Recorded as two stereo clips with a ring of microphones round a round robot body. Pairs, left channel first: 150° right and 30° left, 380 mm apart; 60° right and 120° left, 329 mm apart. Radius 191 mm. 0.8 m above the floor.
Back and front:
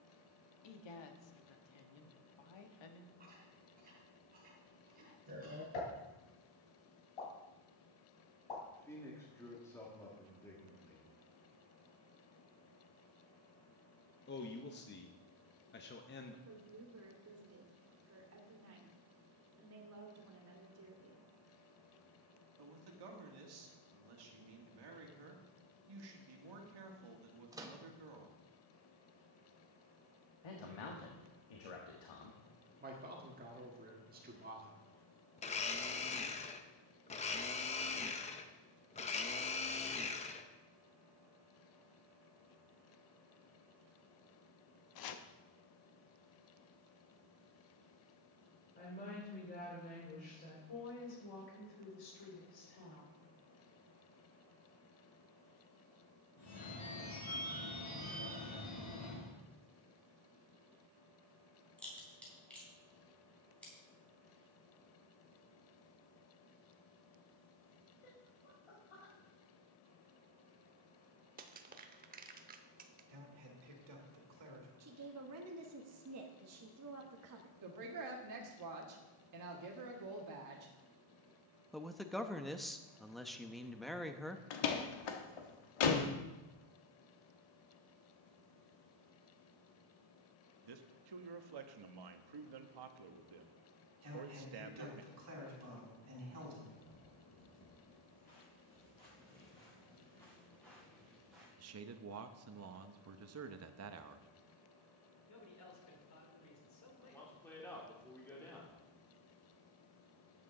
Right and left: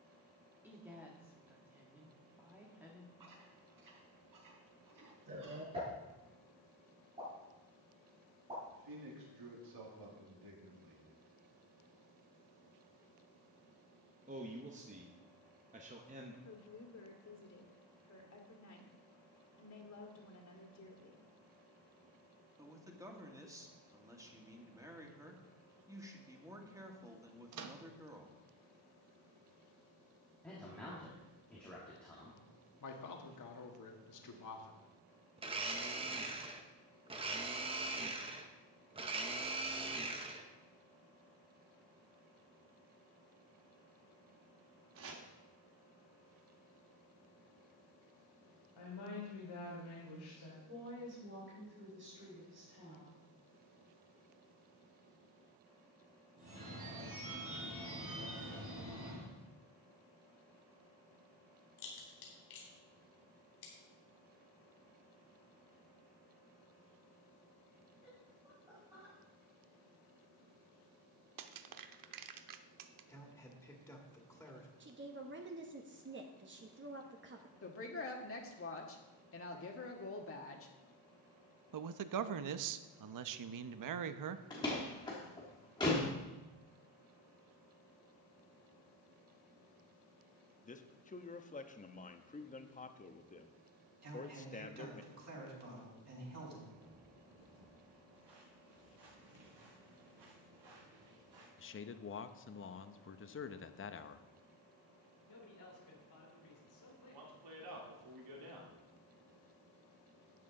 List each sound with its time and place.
0.6 s a woman speaking: 155° right, 1.4 m
3.2 s chewing: 100° left, 4.5 m
5.7 s a pop: 165° right, 3.5 m
8.7 s a man speaking: 130° left, 1.8 m
14.3 s a man speaking: 170° left, 0.8 m
16.4 s a woman speaking: 20° right, 2 m
22.6 s a man speaking: 40° left, 2 m
27.5 s a microwave: 110° left, 0.9 m
30.4 s a man speaking: 145° right, 1.5 m
32.8 s a man speaking: 35° right, 1.5 m
35.4 s a blender: 165° left, 0.7 m
45.0 s chopping: 175° left, 0.8 m
48.8 s a woman speaking: 80° right, 2.5 m
50.7 s a woman speaking: straight behind, 4.5 m
56.4 s a phone ringing: 165° left, 4 m
61.8 s a crack: 65° right, 4.5 m
68.0 s laughter: 160° right, 4.5 m
71.4 s crushing: 100° left, 0.8 m
73.1 s a man speaking: 25° left, 2 m
74.8 s a woman speaking: 70° left, 1.1 m
77.6 s a woman speaking: 10° right, 1.4 m
81.7 s a man speaking: 120° left, 0.6 m
84.5 s a door slam: 140° right, 1.3 m
90.6 s a man speaking: 5° left, 1.0 m
94.0 s a man speaking: 80° left, 5 m
96.7 s footsteps: 145° left, 6.5 m; by 101.5 s 120° left, 4.5 m
101.6 s a man speaking: 15° right, 0.7 m
105.3 s a man speaking: 105° right, 3 m
107.1 s a man speaking: 125° left, 2.5 m